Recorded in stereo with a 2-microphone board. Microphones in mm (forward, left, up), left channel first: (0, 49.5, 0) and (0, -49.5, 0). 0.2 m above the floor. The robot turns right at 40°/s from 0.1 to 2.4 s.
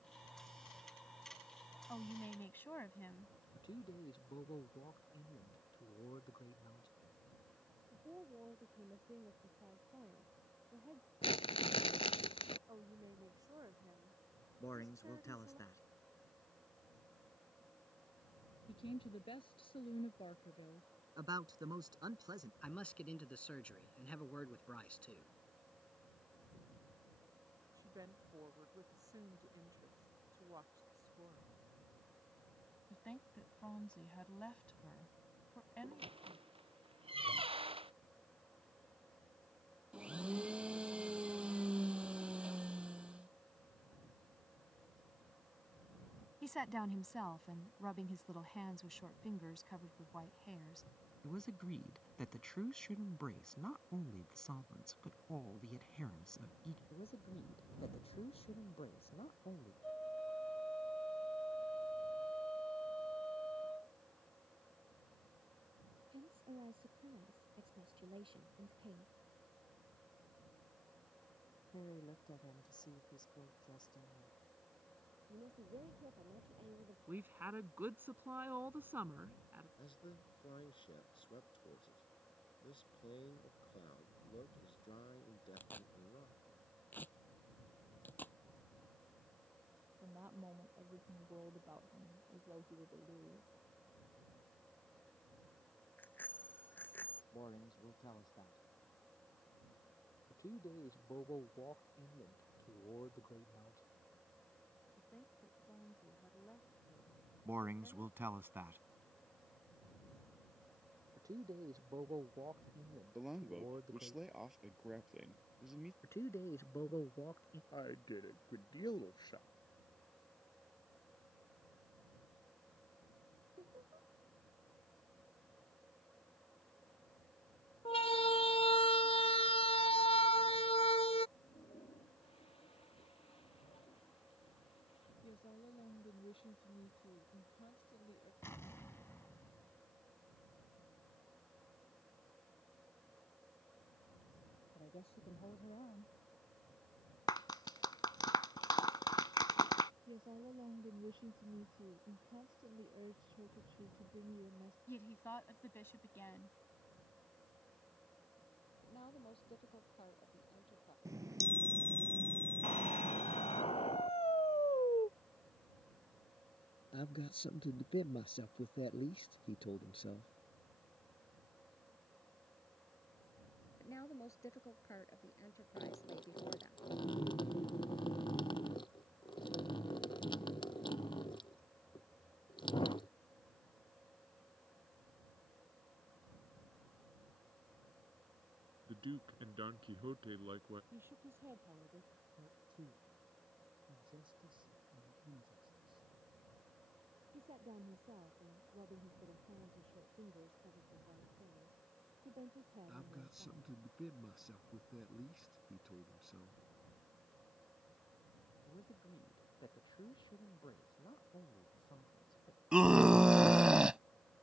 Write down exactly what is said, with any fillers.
Oh, you may make sure of him. For two days, Bobo walked inland toward the great mountain. Before war became a thing of the South Plains, the head... Oh, you may make sure of him. Borings will tell us that. He came to the best saloon of Barkerville. About the most unpleasant... I must get into the surgery and have a word with Bryce, too. She bent forward with assumed interest to watch the squirrel. To think that Phronsie had left her for anything. He sat down himself and, rubbing his little hands with short fingers covered with white hairs, it was agreed that the truce should embrace not only the sovereigns, but all the adherents of each. It was agreed that the truce should embrace not only... Hence arise surprise, expostulation, and pain. Harry looked at him to see if he spoke jestingly. You must be very careful not to anger the... We've had a good supply all the summer. As the flying ship swept towards it, this plain of cloud looked as dry, indefinite, and rock. From that moment, everything whirled about him as though he were delirious. Borings will tell us that. For two days, Bobo walked inland toward the great mountain. To think that Phronsie had left her. Borings will tell us that. For two days, Bobo walked inland. The longboat, the which great... lay off at Grappling, was immediately... For two days, Bobo walked in... I did a good deal of shopping. Yes, all along been wishing to meet you and constantly... But I guess you can hold her on. He has all along been wishing to meet you and constantly urged Chocolate to bring you a message. Yet he thought of the bishop again. But now the most difficult part of the enterprise. I've got something to defend myself with at least, he told himself. But now the most difficult part of the enterprise lay before them. The Duke and Don Quixote likewise. He shook his head, however. Part two. Of justice and injustice. He sat down himself and, rubbing his little hands with short fingers covered with white hairs, he bent his head. I've got something to defend myself with at least, he told himself. It was agreed that the truce should embrace not only the sovereigns, but...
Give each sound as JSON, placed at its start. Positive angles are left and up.
{"t": 1.9, "sound": "a woman speaking", "side_deg": 15}
{"t": 3.5, "sound": "a man speaking", "side_deg": 50}
{"t": 7.9, "sound": "a woman speaking", "side_deg": -15}
{"t": 11.2, "sound": "crumpling", "side_deg": 70}
{"t": 12.7, "sound": "a woman speaking", "side_deg": -35}
{"t": 14.6, "sound": "a man speaking", "side_deg": 30}
{"t": 18.7, "sound": "a woman speaking", "side_deg": 65}
{"t": 21.2, "sound": "a man speaking", "side_deg": -45}
{"t": 22.6, "sound": "a man speaking", "side_deg": 10}
{"t": 27.7, "sound": "a woman speaking", "side_deg": -35}
{"t": 32.9, "sound": "a woman speaking", "side_deg": 10}
{"t": 35.8, "sound": "a squeak", "side_deg": -70}
{"t": 39.9, "sound": "a blender", "side_deg": -10}
{"t": 46.4, "sound": "a woman speaking", "side_deg": 5}
{"t": 51.2, "sound": "a man speaking", "side_deg": 5}
{"t": 56.9, "sound": "a man speaking", "side_deg": 80}
{"t": 59.8, "sound": "a flute", "side_deg": 10}
{"t": 66.1, "sound": "a woman speaking", "side_deg": -60}
{"t": 71.7, "sound": "a woman speaking", "side_deg": 45}
{"t": 75.3, "sound": "a woman speaking", "side_deg": -65}
{"t": 77.1, "sound": "a woman speaking", "side_deg": -20}
{"t": 79.8, "sound": "a man speaking", "side_deg": 60}
{"t": 85.6, "sound": "tearing paper", "side_deg": 20}
{"t": 90.0, "sound": "a woman speaking", "side_deg": -20}
{"t": 96.0, "sound": "a bicycle bell", "side_deg": 20}
{"t": 97.3, "sound": "a man speaking", "side_deg": 45}
{"t": 100.3, "sound": "a man speaking", "side_deg": 35}
{"t": 105.0, "sound": "a woman speaking", "side_deg": 15}
{"t": 107.5, "sound": "a man speaking", "side_deg": -25}
{"t": 111.2, "sound": "a man speaking", "side_deg": -35}
{"t": 113.2, "sound": "a man speaking", "side_deg": -5}
{"t": 116.0, "sound": "a man speaking", "side_deg": 30}
{"t": 117.7, "sound": "a man speaking", "side_deg": 45}
{"t": 123.6, "sound": "laughter", "side_deg": -60}
{"t": 127.8, "sound": "a siren", "side_deg": 70}
{"t": 131.3, "sound": "a toilet flushing", "side_deg": 75}
{"t": 135.2, "sound": "a woman speaking", "side_deg": 65}
{"t": 138.4, "sound": "an explosion", "side_deg": 25}
{"t": 144.8, "sound": "a woman speaking", "side_deg": 80}
{"t": 147.3, "sound": "a clap", "side_deg": 45}
{"t": 150.1, "sound": "a woman speaking", "side_deg": -50}
{"t": 154.9, "sound": "a woman speaking", "side_deg": 25}
{"t": 158.8, "sound": "a woman speaking", "side_deg": 70}
{"t": 161.1, "sound": "a chime", "side_deg": -35}
{"t": 162.6, "sound": "a scream", "side_deg": 85}
{"t": 166.9, "sound": "a man speaking", "side_deg": 70}
{"t": 173.8, "sound": "a woman speaking", "side_deg": 35}
{"t": 175.8, "sound": "dripping", "side_deg": 55}
{"t": 182.7, "sound": "a thud", "side_deg": 65}
{"t": 188.9, "sound": "a man speaking", "side_deg": -60}
{"t": 190.9, "sound": "a woman speaking", "side_deg": -25}
{"t": 192.4, "sound": "a man speaking", "side_deg": -55}
{"t": 197.3, "sound": "a woman speaking", "side_deg": -70}
{"t": 202.9, "sound": "a man speaking", "side_deg": -5}
{"t": 208.7, "sound": "a man speaking", "side_deg": 50}
{"t": 212.7, "sound": "a scream", "side_deg": -10}